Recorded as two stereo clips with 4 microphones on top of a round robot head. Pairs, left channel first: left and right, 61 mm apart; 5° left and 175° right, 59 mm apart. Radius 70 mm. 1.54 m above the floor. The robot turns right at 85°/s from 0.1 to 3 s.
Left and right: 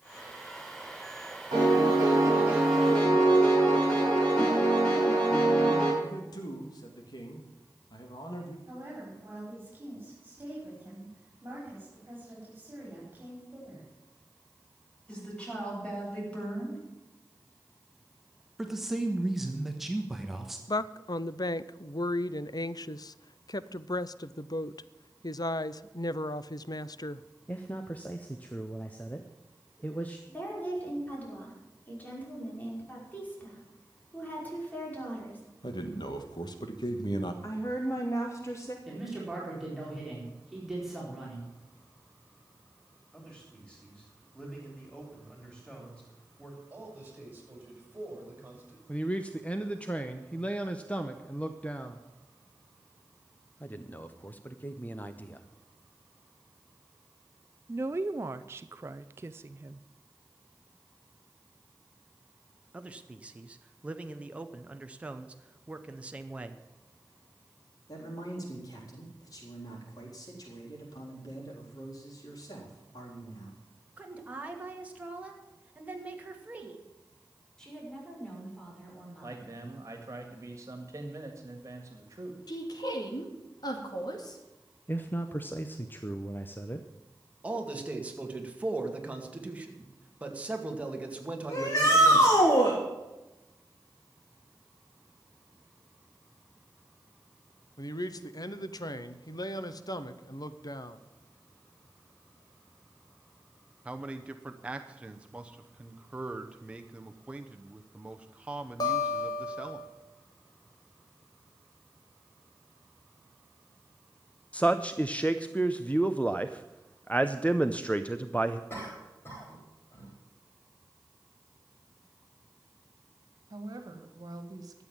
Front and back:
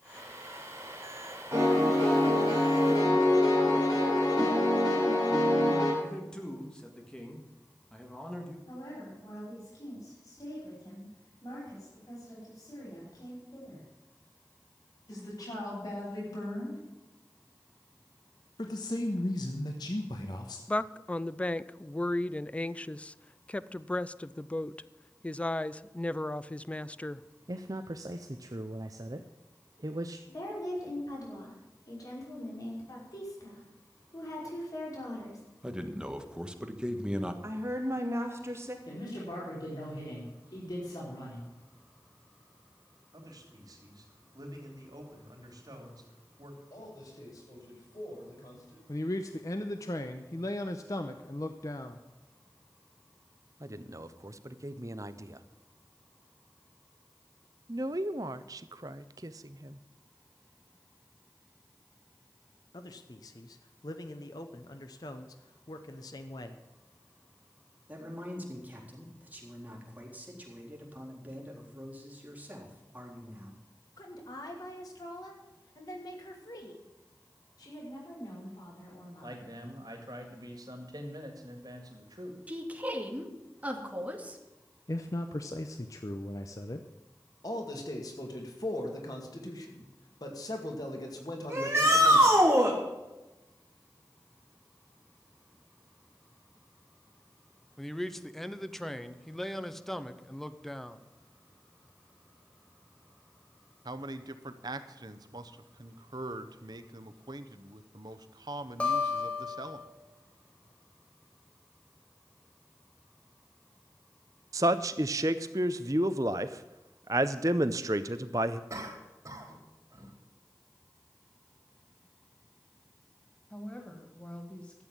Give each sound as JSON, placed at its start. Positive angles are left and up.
{"t": 1.5, "sound": "a piano", "azimuth_deg": -115, "distance_m": 7.0}
{"t": 6.0, "sound": "a man speaking", "azimuth_deg": 80, "distance_m": 1.7}
{"t": 8.7, "sound": "a woman speaking", "azimuth_deg": -30, "distance_m": 5.5}
{"t": 15.1, "sound": "a woman speaking", "azimuth_deg": 15, "distance_m": 9.0}
{"t": 18.6, "sound": "a man speaking", "azimuth_deg": -5, "distance_m": 1.2}
{"t": 20.7, "sound": "a woman speaking", "azimuth_deg": 75, "distance_m": 0.5}
{"t": 27.5, "sound": "a man speaking", "azimuth_deg": 160, "distance_m": 0.7}
{"t": 30.3, "sound": "a woman speaking", "azimuth_deg": 25, "distance_m": 5.5}
{"t": 35.6, "sound": "a man speaking", "azimuth_deg": 110, "distance_m": 1.4}
{"t": 37.4, "sound": "a woman speaking", "azimuth_deg": 140, "distance_m": 2.5}
{"t": 38.9, "sound": "a man speaking", "azimuth_deg": -5, "distance_m": 4.5}
{"t": 43.1, "sound": "a man speaking", "azimuth_deg": 170, "distance_m": 3.5}
{"t": 46.7, "sound": "a man speaking", "azimuth_deg": -25, "distance_m": 7.5}
{"t": 48.9, "sound": "a man speaking", "azimuth_deg": 25, "distance_m": 0.6}
{"t": 53.6, "sound": "a man speaking", "azimuth_deg": 155, "distance_m": 0.9}
{"t": 57.7, "sound": "a woman speaking", "azimuth_deg": -145, "distance_m": 0.6}
{"t": 62.7, "sound": "a man speaking", "azimuth_deg": -20, "distance_m": 0.8}
{"t": 67.9, "sound": "a man speaking", "azimuth_deg": 120, "distance_m": 4.0}
{"t": 74.0, "sound": "a woman speaking", "azimuth_deg": -25, "distance_m": 2.5}
{"t": 77.6, "sound": "a woman speaking", "azimuth_deg": 10, "distance_m": 6.0}
{"t": 79.2, "sound": "a man speaking", "azimuth_deg": -140, "distance_m": 1.8}
{"t": 82.5, "sound": "a woman speaking", "azimuth_deg": 115, "distance_m": 2.0}
{"t": 84.9, "sound": "a man speaking", "azimuth_deg": 30, "distance_m": 0.7}
{"t": 87.4, "sound": "a man speaking", "azimuth_deg": -20, "distance_m": 2.5}
{"t": 91.5, "sound": "a shout", "azimuth_deg": 125, "distance_m": 2.0}
{"t": 97.8, "sound": "a man speaking", "azimuth_deg": 90, "distance_m": 1.0}
{"t": 103.8, "sound": "a man speaking", "azimuth_deg": -165, "distance_m": 0.9}
{"t": 108.8, "sound": "a guitar", "azimuth_deg": 75, "distance_m": 1.9}
{"t": 114.5, "sound": "a man speaking", "azimuth_deg": 165, "distance_m": 0.5}
{"t": 118.7, "sound": "a cough", "azimuth_deg": 150, "distance_m": 3.5}
{"t": 123.5, "sound": "a woman speaking", "azimuth_deg": -70, "distance_m": 2.0}